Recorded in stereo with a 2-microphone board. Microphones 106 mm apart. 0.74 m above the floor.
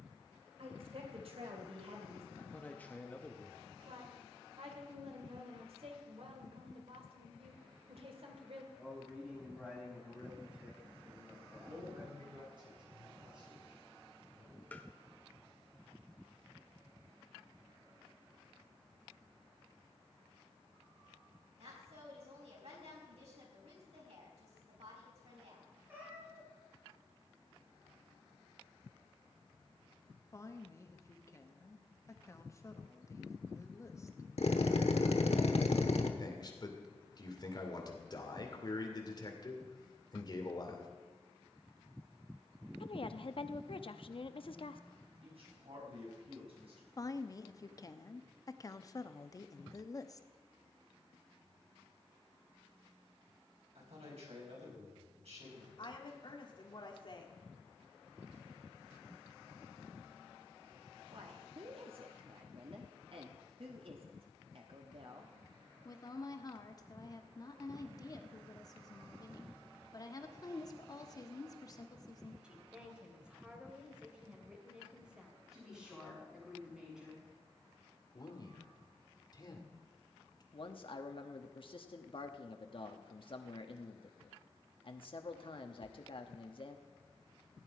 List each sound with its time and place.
0.6 s a woman speaking: 65° right (ahead or behind), 2.5 m
2.4 s a man speaking: 15° left (ahead or behind), 1.0 m
3.9 s a woman speaking: 60° right (ahead or behind), 2.5 m
8.8 s a man speaking: 10° right (ahead or behind), 5 m
11.7 s a man speaking: 50° right (ahead or behind), 7 m
14.7 s tapping: 15° left (ahead or behind), 1.0 m
21.6 s a woman speaking: 75° right (ahead or behind), 5 m
25.9 s a cat meowing: 20° right (ahead or behind), 5 m
30.3 s a woman speaking: 30° left (ahead or behind), 1.1 m
34.4 s a drill: 75° left (ahead or behind), 1.0 m
36.2 s a man speaking: 40° left (ahead or behind), 2.5 m
42.8 s a woman speaking: 55° left (ahead or behind), 0.7 m
45.2 s a man speaking: 60° right (ahead or behind), 6 m
47.0 s a woman speaking: 35° left (ahead or behind), 0.7 m
53.8 s a man speaking: 75° right (ahead or behind), 5 m
55.8 s a woman speaking: 45° left (ahead or behind), 1.8 m
61.1 s a woman speaking: 55° right (ahead or behind), 1.3 m
65.8 s a woman speaking: 35° left (ahead or behind), 1.3 m
72.4 s a woman speaking: 10° right (ahead or behind), 2.5 m
75.5 s a woman speaking: 5° right (ahead or behind), 7 m
78.1 s a man speaking: 40° left (ahead or behind), 2 m
80.5 s a man speaking: 55° left (ahead or behind), 1.0 m
85.8 s a cupboard door: 45° left (ahead or behind), 1.5 m